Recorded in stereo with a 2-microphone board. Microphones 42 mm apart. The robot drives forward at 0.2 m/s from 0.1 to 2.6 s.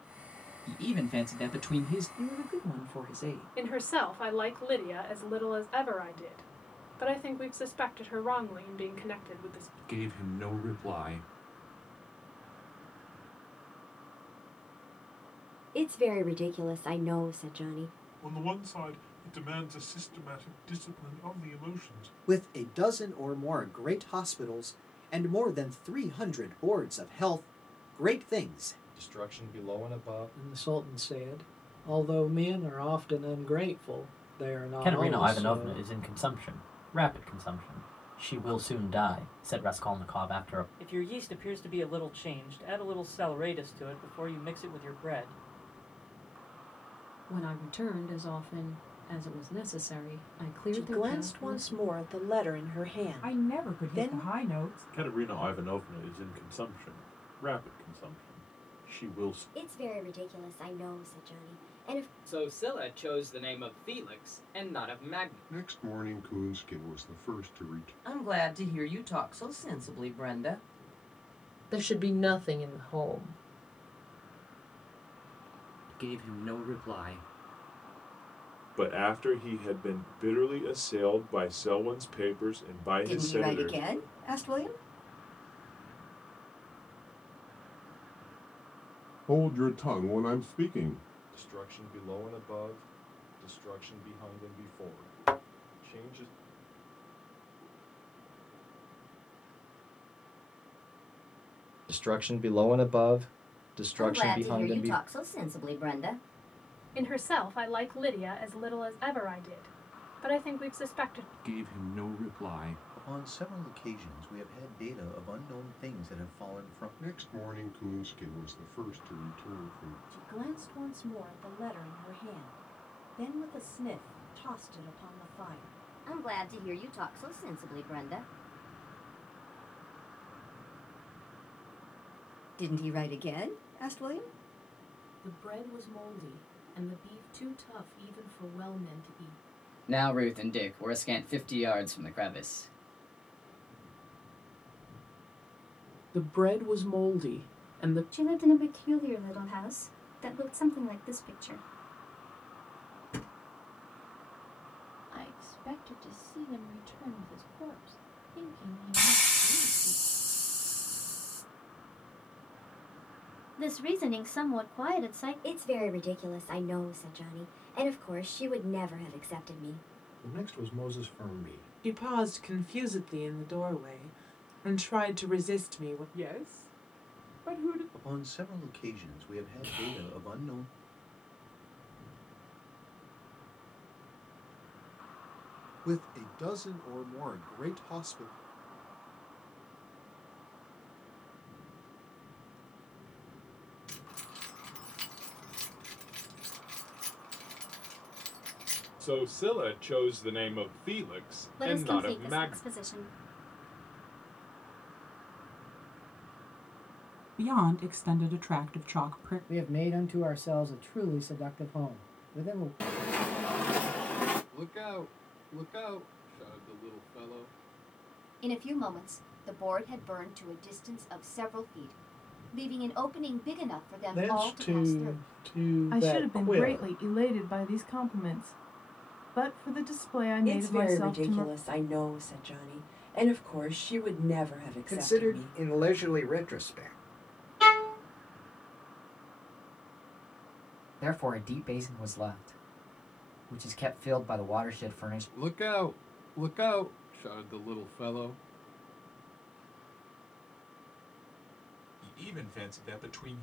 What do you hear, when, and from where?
0.7 s a man speaking: 15° left (ahead or behind), 1.0 m
2.2 s a woman speaking: 45° left (ahead or behind), 1.7 m
3.6 s a woman speaking: 35° left (ahead or behind), 1.0 m
9.8 s a man speaking: 5° left (ahead or behind), 1.0 m
15.8 s a woman speaking: 30° right (ahead or behind), 0.7 m
18.2 s a man speaking: 20° left (ahead or behind), 2 m
22.3 s a man speaking: 5° left (ahead or behind), 0.9 m
29.0 s a man speaking: 5° right (ahead or behind), 1.3 m
30.4 s a man speaking: 10° left (ahead or behind), 1.0 m
34.8 s a man speaking: 30° left (ahead or behind), 2.0 m
40.8 s a man speaking: 45° left (ahead or behind), 1.3 m
47.3 s a woman speaking: 55° left (ahead or behind), 1.2 m
50.7 s a woman speaking: 10° left (ahead or behind), 1.2 m
53.2 s a woman speaking: 45° left (ahead or behind), 0.8 m
54.9 s a man speaking: 45° left (ahead or behind), 1.3 m
59.5 s a woman speaking: 10° left (ahead or behind), 1.4 m
62.3 s a man speaking: 40° left (ahead or behind), 0.9 m
65.5 s a man speaking: 55° left (ahead or behind), 1.9 m
68.0 s a woman speaking: 10° left (ahead or behind), 2 m
71.7 s a woman speaking: 10° right (ahead or behind), 0.9 m
75.9 s a man speaking: 20° left (ahead or behind), 1.0 m
78.8 s a man speaking: 5° right (ahead or behind), 0.9 m
83.0 s a woman speaking: 55° left (ahead or behind), 1.7 m
89.3 s a man speaking: 25° left (ahead or behind), 0.6 m
91.3 s a man speaking: 40° left (ahead or behind), 1.5 m
95.3 s a thud: centre (ahead or behind), 1.2 m
101.9 s a man speaking: 30° right (ahead or behind), 0.5 m
104.0 s a woman speaking: 50° left (ahead or behind), 1.4 m
107.0 s a woman speaking: 30° left (ahead or behind), 1.8 m
111.3 s a man speaking: 15° right (ahead or behind), 0.6 m
113.0 s a man speaking: 15° left (ahead or behind), 0.8 m
117.0 s a man speaking: 45° left (ahead or behind), 1.8 m
120.1 s a woman speaking: 60° left (ahead or behind), 1.5 m
126.1 s a woman speaking: 25° left (ahead or behind), 1.2 m
132.6 s a woman speaking: 55° left (ahead or behind), 0.8 m
135.2 s a woman speaking: 50° left (ahead or behind), 2.5 m
139.9 s a man speaking: 25° left (ahead or behind), 0.9 m
146.1 s a woman speaking: 35° left (ahead or behind), 1.4 m
148.1 s a woman speaking: 50° left (ahead or behind), 1.6 m
153.1 s a thud: 65° left (ahead or behind), 1.2 m
155.1 s a woman speaking: 25° left (ahead or behind), 1.8 m
158.9 s a hiss: 20° left (ahead or behind), 2 m
163.6 s a woman speaking: 25° left (ahead or behind), 0.7 m
165.4 s a woman speaking: 30° left (ahead or behind), 2.0 m
170.2 s a man speaking: 55° left (ahead or behind), 1.1 m
171.8 s a woman speaking: 15° right (ahead or behind), 1.0 m
176.1 s a woman speaking: 45° right (ahead or behind), 0.6 m
177.9 s a man speaking: 20° left (ahead or behind), 1.6 m
179.6 s whispering: 45° right (ahead or behind), 0.9 m
185.8 s a man speaking: 10° left (ahead or behind), 0.7 m
193.9 s keys jangling: 20° left (ahead or behind), 1.0 m
199.0 s a man speaking: 15° right (ahead or behind), 0.8 m
201.6 s a woman speaking: 15° left (ahead or behind), 1.5 m
207.4 s a woman speaking: 55° right (ahead or behind), 0.7 m
209.5 s a man speaking: 50° left (ahead or behind), 0.8 m
212.8 s footsteps: 30° left (ahead or behind), 1.0 m; by 214.4 s 35° left (ahead or behind), 1.5 m
214.5 s a man speaking: 45° left (ahead or behind), 1.6 m
218.4 s a woman speaking: 10° left (ahead or behind), 1.6 m
224.1 s a man speaking: 50° left (ahead or behind), 2 m
225.9 s a woman speaking: 35° left (ahead or behind), 0.8 m
230.4 s a woman speaking: 25° left (ahead or behind), 2.0 m
234.9 s a man speaking: 60° left (ahead or behind), 1.0 m
237.6 s a violin: 5° right (ahead or behind), 1.2 m
241.0 s a man speaking: 55° left (ahead or behind), 2 m
245.4 s a man speaking: 55° left (ahead or behind), 0.5 m
252.0 s a man speaking: centre (ahead or behind), 1.5 m